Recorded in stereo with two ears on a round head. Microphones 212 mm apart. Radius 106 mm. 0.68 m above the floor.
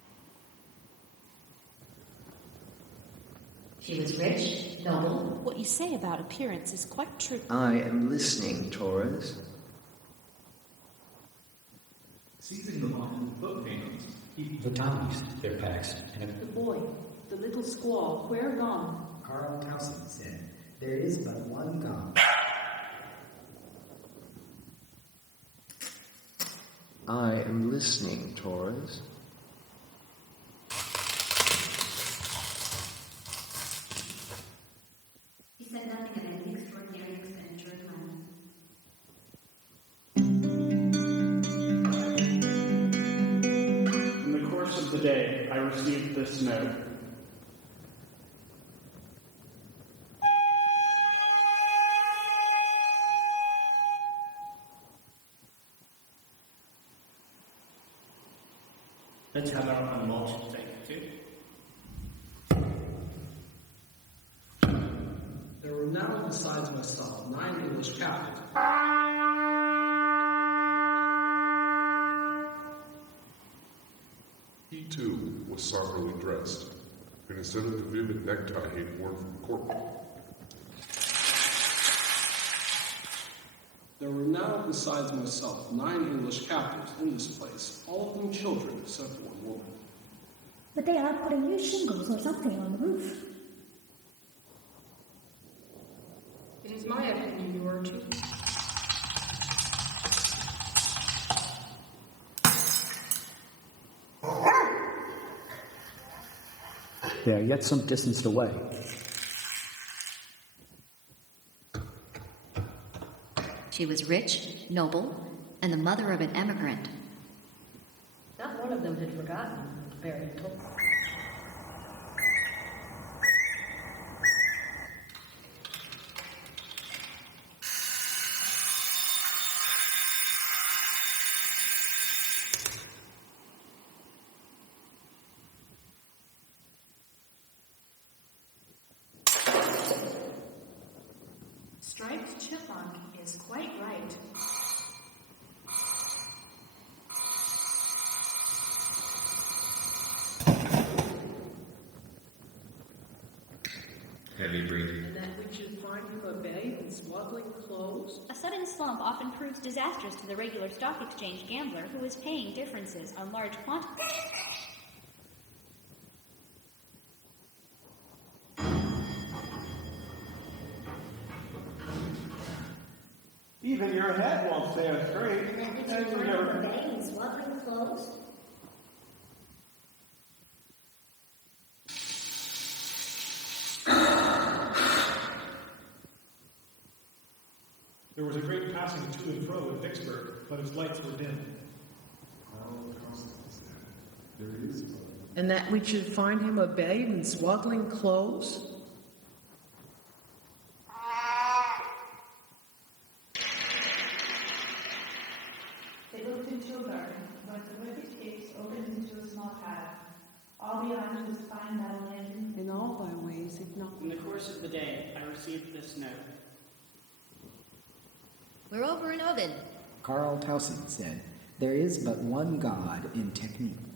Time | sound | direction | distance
3.8 | a woman speaking | 45° right (ahead or behind) | 3.5 m
5.4 | a woman speaking | 25° right (ahead or behind) | 0.6 m
7.5 | a man speaking | centre (ahead or behind) | 1.0 m
12.4 | a man speaking | 55° right (ahead or behind) | 3 m
14.6 | a man speaking | 35° right (ahead or behind) | 3 m
16.4 | a woman speaking | 50° left (ahead or behind) | 1.8 m
19.2 | a man speaking | 55° left (ahead or behind) | 2.5 m
22.1 | a dog barking | 70° right (ahead or behind) | 5.5 m
25.7 | tape being pulled | 35° left (ahead or behind) | 1.1 m
27.1 | a man speaking | 20° left (ahead or behind) | 0.7 m
30.7 | a crack | 5° left (ahead or behind) | 1.0 m
35.6 | a woman speaking | 55° left (ahead or behind) | 6.5 m
40.2 | a guitar | 35° right (ahead or behind) | 1.6 m
44.2 | a man speaking | 25° right (ahead or behind) | 1.6 m
50.2 | a flute | 30° left (ahead or behind) | 0.9 m
59.4 | hammering | 75° right (ahead or behind) | 3 m
65.6 | a man speaking | 65° left (ahead or behind) | 3.5 m
68.5 | a trumpet | 15° right (ahead or behind) | 1.2 m
74.7 | a man speaking | 45° right (ahead or behind) | 1.6 m
79.7 | crumpling | 60° right (ahead or behind) | 1.8 m
84.0 | a man speaking | 45° right (ahead or behind) | 1.4 m
90.8 | a woman speaking | 35° right (ahead or behind) | 1.0 m
96.6 | a woman speaking | 55° right (ahead or behind) | 2.5 m
98.1 | typing on a keyboard | 10° right (ahead or behind) | 1.4 m
102.4 | breaking glass | 60° right (ahead or behind) | 1.1 m
104.2 | a dog barking | 20° right (ahead or behind) | 1.5 m
107.2 | a man speaking | 15° left (ahead or behind) | 0.6 m
108.7 | a squeak | 15° right (ahead or behind) | 1.4 m
111.7 | running footsteps | 20° right (ahead or behind) | 0.7 m
113.7 | a woman speaking | 45° right (ahead or behind) | 0.8 m
118.4 | a woman speaking | 5° right (ahead or behind) | 2.5 m
120.6 | a bird | 10° left (ahead or behind) | 0.6 m
125.1 | typing on a keyboard | 60° right (ahead or behind) | 2.5 m
127.6 | an alarm clock | 65° right (ahead or behind) | 3.5 m
132.5 | a finger snap | 65° right (ahead or behind) | 1.4 m
139.3 | breaking glass | 70° right (ahead or behind) | 2.0 m
141.8 | a woman speaking | 55° left (ahead or behind) | 2 m
144.3 | a doorbell | 5° right (ahead or behind) | 4 m
150.4 | crumpling | 30° right (ahead or behind) | 0.6 m
153.6 | breathing | 30° right (ahead or behind) | 2.5 m
155.0 | a woman speaking | 40° left (ahead or behind) | 1.6 m
158.3 | a woman speaking | 30° left (ahead or behind) | 0.9 m
164.0 | a gasp | 10° left (ahead or behind) | 1.3 m
168.6 | a sliding door | centre (ahead or behind) | 6.5 m
173.6 | a man speaking | 30° right (ahead or behind) | 1.4 m
175.5 | a woman speaking | 40° left (ahead or behind) | 2.5 m
181.9 | a running tap | 5° left (ahead or behind) | 2.5 m
183.9 | breathing | 45° left (ahead or behind) | 1.4 m
188.2 | a man speaking | 45° right (ahead or behind) | 1.9 m
192.5 | a man speaking | 50° right (ahead or behind) | 7 m
195.4 | a woman speaking | 40° right (ahead or behind) | 0.8 m
200.9 | a cat meowing | 5° right (ahead or behind) | 1.9 m
203.3 | a rattle | 45° left (ahead or behind) | 5.5 m
206.1 | a woman speaking | 20° right (ahead or behind) | 4.5 m
212.6 | a woman speaking | 40° left (ahead or behind) | 1.0 m
214.0 | a man speaking | 30° right (ahead or behind) | 2.0 m
218.7 | a woman speaking | 35° right (ahead or behind) | 0.6 m
220.0 | a man speaking | 20° right (ahead or behind) | 0.8 m